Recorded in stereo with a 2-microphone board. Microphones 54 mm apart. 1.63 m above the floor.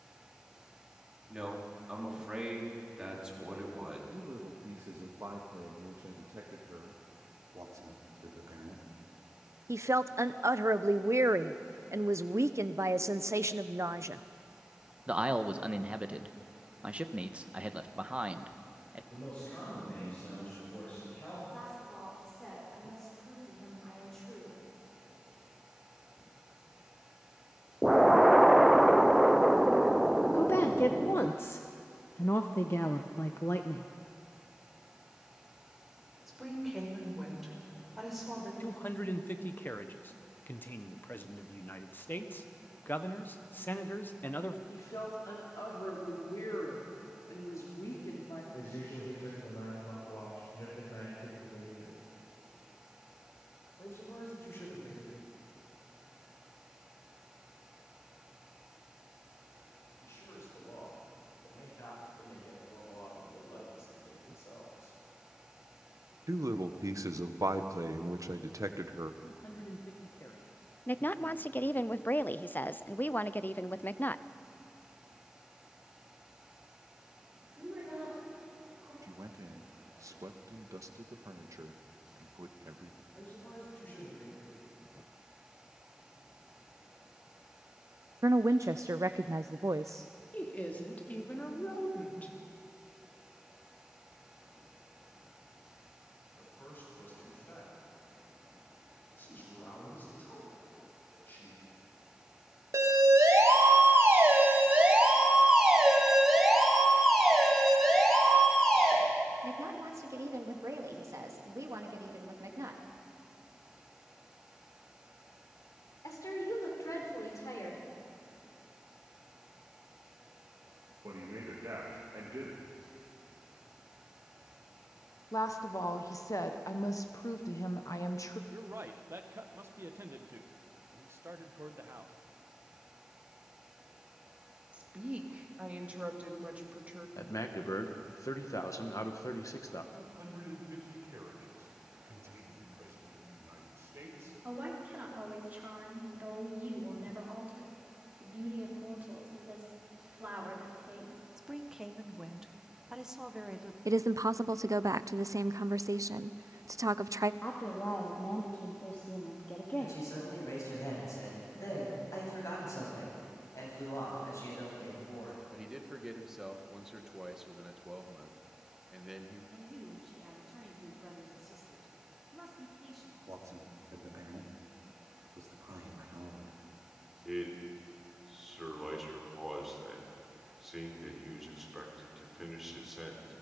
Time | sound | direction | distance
1.3 | a man speaking | 15° right (ahead or behind) | 4 m
4.1 | a man speaking | 50° right (ahead or behind) | 1.8 m
7.5 | a man speaking | 80° right | 3.5 m
9.7 | a woman speaking | 60° right (ahead or behind) | 0.8 m
15.1 | a man speaking | 20° right (ahead or behind) | 1.1 m
19.1 | a man speaking | 30° left (ahead or behind) | 7.5 m
21.5 | a woman speaking | 10° left (ahead or behind) | 5 m
27.8 | an explosion | 5° right (ahead or behind) | 0.5 m
30.3 | a woman speaking | 45° left (ahead or behind) | 0.9 m
36.3 | a woman speaking | 5° right (ahead or behind) | 6.5 m
38.6 | a man speaking | 40° left (ahead or behind) | 1.3 m
44.7 | a woman speaking | 80° left | 3.5 m
48.5 | a man speaking | 80° left | 6 m
53.8 | a man speaking | 50° left (ahead or behind) | 6 m
60.0 | a man speaking | 60° left (ahead or behind) | 8 m
66.3 | a man speaking | 80° right | 1.2 m
69.2 | a man speaking | 45° left (ahead or behind) | 1.7 m
70.9 | a woman speaking | 35° left (ahead or behind) | 0.6 m
77.6 | a woman speaking | 10° right (ahead or behind) | 6.5 m
79.0 | a man speaking | 75° right (ahead or behind) | 1.5 m
83.1 | a man speaking | 35° left (ahead or behind) | 9.5 m
88.2 | a woman speaking | 65° right (ahead or behind) | 0.5 m
90.3 | a woman speaking | 30° left (ahead or behind) | 3 m
96.4 | a man speaking | 35° left (ahead or behind) | 9 m
102.7 | a siren | 75° right (ahead or behind) | 2.5 m
109.4 | a woman speaking | 70° right (ahead or behind) | 3 m
116.0 | a woman speaking | 85° left | 4.5 m
121.0 | a man speaking | 85° right | 2.5 m
125.3 | a woman speaking | 85° left | 1.0 m
128.5 | a man speaking | 45° right (ahead or behind) | 1.6 m
134.7 | a woman speaking | 25° right (ahead or behind) | 2.5 m
137.2 | a man speaking | 80° left | 1.5 m
139.9 | a man speaking | 55° right (ahead or behind) | 5.5 m
144.4 | a woman speaking | 30° right (ahead or behind) | 4.5 m
151.4 | a woman speaking | 10° right (ahead or behind) | 1.4 m
153.8 | a woman speaking | 80° right | 0.6 m
157.4 | a woman speaking | 35° left (ahead or behind) | 2 m
159.8 | a man speaking | 75° left (ahead or behind) | 9 m
165.5 | a man speaking | 10° right (ahead or behind) | 1.9 m
169.5 | a woman speaking | centre (ahead or behind) | 3.5 m
173.3 | a man speaking | 70° right (ahead or behind) | 3.5 m
177.2 | a man speaking | 5° right (ahead or behind) | 4 m